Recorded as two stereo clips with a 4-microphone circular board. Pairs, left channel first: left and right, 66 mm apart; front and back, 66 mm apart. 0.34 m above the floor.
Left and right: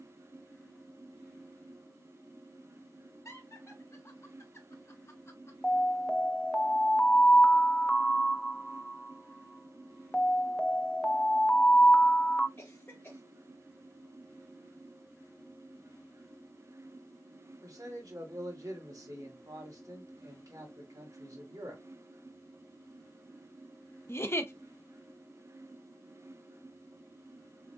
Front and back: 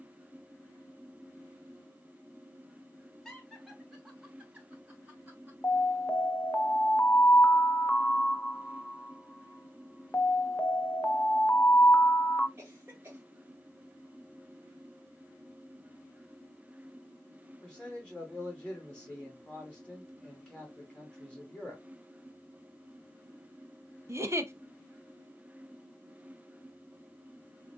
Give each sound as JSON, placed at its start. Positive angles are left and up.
{"t": 3.2, "sound": "laughter", "azimuth_deg": 85, "distance_m": 2.0}
{"t": 5.6, "sound": "an alarm", "azimuth_deg": 25, "distance_m": 0.7}
{"t": 12.6, "sound": "a cough", "azimuth_deg": 125, "distance_m": 2.0}
{"t": 17.6, "sound": "a man speaking", "azimuth_deg": -75, "distance_m": 3.0}
{"t": 24.1, "sound": "a giggle", "azimuth_deg": 135, "distance_m": 0.7}